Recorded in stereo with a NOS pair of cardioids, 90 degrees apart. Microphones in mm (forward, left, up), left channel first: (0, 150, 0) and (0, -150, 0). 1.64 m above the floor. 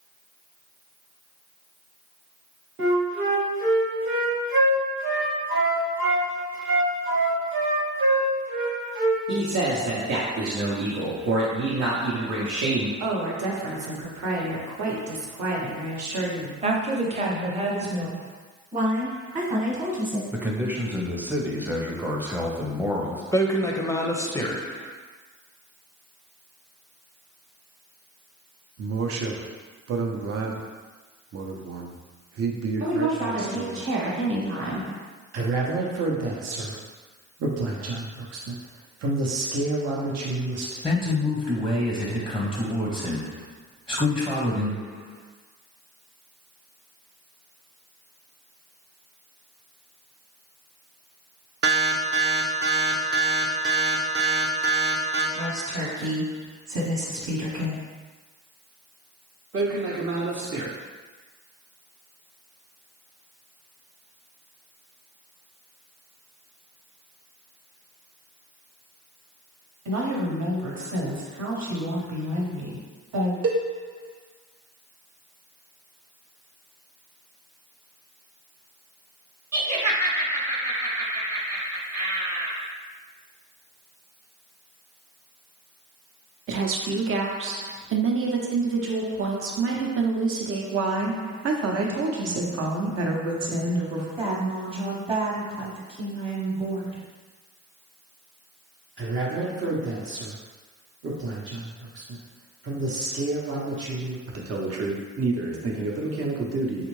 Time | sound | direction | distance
2.8 | a flute | 45° right | 1.1 m
9.3 | a man speaking | 65° right | 0.8 m
13.0 | a woman speaking | 65° right | 1.0 m
16.6 | a woman speaking | 20° right | 0.8 m
18.7 | a woman speaking | 25° right | 1.2 m
20.3 | a man speaking | 5° right | 0.7 m
23.3 | a man speaking | 10° left | 0.6 m
28.8 | a man speaking | 50° right | 0.6 m
32.8 | a woman speaking | 45° right | 1.1 m
35.3 | a man speaking | 60° right | 0.7 m
40.8 | a man speaking | straight ahead | 0.7 m
51.6 | an alarm | 35° right | 0.8 m
55.4 | a woman speaking | 70° right | 1.2 m
59.5 | a man speaking | 35° right | 0.7 m
69.8 | a woman speaking | 60° right | 1.1 m
73.4 | a cowbell | 50° right | 1.0 m
79.5 | laughter | 55° right | 0.9 m
86.5 | a woman speaking | 45° right | 0.7 m
90.7 | a woman speaking | 55° right | 0.8 m
94.2 | a woman speaking | 20° right | 1.0 m
99.0 | a man speaking | 40° right | 0.7 m
104.3 | a man speaking | 50° right | 0.8 m